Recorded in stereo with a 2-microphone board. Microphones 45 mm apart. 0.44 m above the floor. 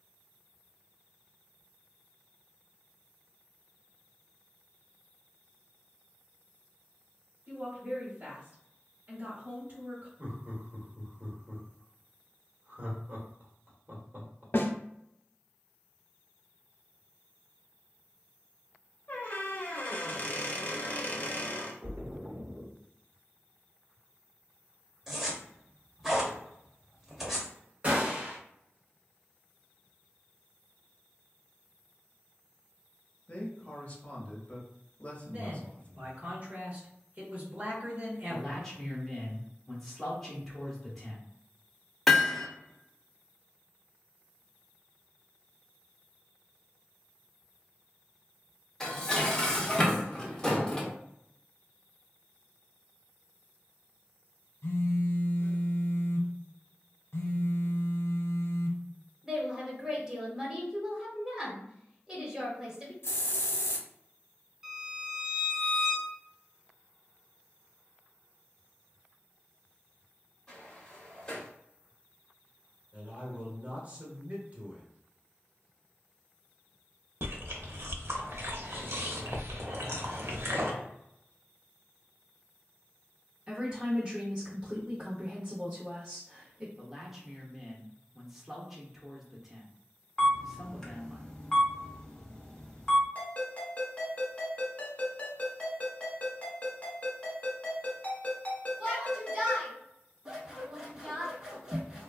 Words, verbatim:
He walked very fast and got home to her car. They corresponded, but less and less. By contrast, it was blacker than ever. Lachmere men went slouching towards the tent. They will have a great deal of money and you will have none. It is your place to be. And I will not submit to it. Every time a dream is completely comprehensible to us, it the Lachmere men went slouching towards the tent. Some of them are.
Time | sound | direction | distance
7.5 | a woman speaking | 35° right (ahead or behind) | 1.2 m
10.2 | laughter | 45° right (ahead or behind) | 1.2 m
14.5 | a snare drum | 55° left (ahead or behind) | 0.5 m
19.1 | a squeak | 40° left (ahead or behind) | 0.6 m
21.8 | a splash | 50° right (ahead or behind) | 0.8 m
25.1 | a zipper | 5° right (ahead or behind) | 1.0 m
27.8 | a gunshot | 30° right (ahead or behind) | 1.0 m
33.3 | a man speaking | 30° left (ahead or behind) | 1.1 m
35.2 | a man speaking | 40° right (ahead or behind) | 1.1 m
38.3 | a man speaking | 5° left (ahead or behind) | 1.1 m
42.1 | hammering | 5° left (ahead or behind) | 0.9 m
48.8 | dishes clattering | 15° left (ahead or behind) | 0.6 m
54.6 | a phone buzzing | 70° left (ahead or behind) | 0.6 m
59.2 | a woman speaking | 15° right (ahead or behind) | 0.9 m
63.0 | a hiss | 80° left | 0.6 m
64.6 | a violin | 20° right (ahead or behind) | 1.1 m
70.5 | a sliding door | 20° left (ahead or behind) | 1.2 m
72.9 | a man speaking | 35° right (ahead or behind) | 1.7 m
77.2 | chewing | 65° right (ahead or behind) | 0.6 m
83.5 | a woman speaking | 20° right (ahead or behind) | 1.0 m
86.8 | a man speaking | 5° right (ahead or behind) | 0.7 m
90.2 | a camera shutter | 15° left (ahead or behind) | 0.8 m
93.2 | a ringtone | 35° left (ahead or behind) | 1.3 m
98.8 | a shout | centre (ahead or behind) | 1.8 m
100.2 | scissors | 15° right (ahead or behind) | 0.9 m